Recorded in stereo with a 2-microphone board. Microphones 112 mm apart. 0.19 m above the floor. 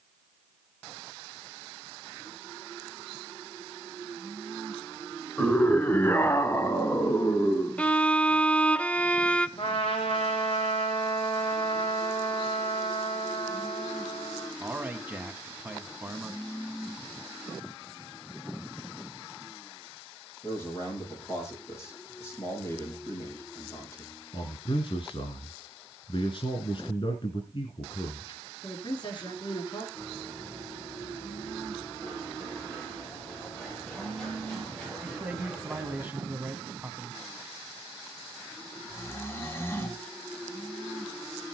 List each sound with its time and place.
5.4 s a scream: 10° left (ahead or behind), 1.1 m; by 7.8 s 25° left (ahead or behind), 1.7 m
7.8 s a violin: 15° left (ahead or behind), 0.5 m
9.6 s a trumpet: 60° left (ahead or behind), 3 m
14.6 s a man speaking: 20° right (ahead or behind), 1.1 m
20.4 s a man speaking: 25° left (ahead or behind), 6 m
24.3 s a man speaking: 50° left (ahead or behind), 1.9 m
28.6 s a woman speaking: 45° left (ahead or behind), 3 m
29.9 s running footsteps: 5° left (ahead or behind), 6 m; by 36.0 s centre (ahead or behind), 10.5 m
35.0 s a man speaking: 15° right (ahead or behind), 1.2 m
38.9 s snoring: 25° left (ahead or behind), 2.0 m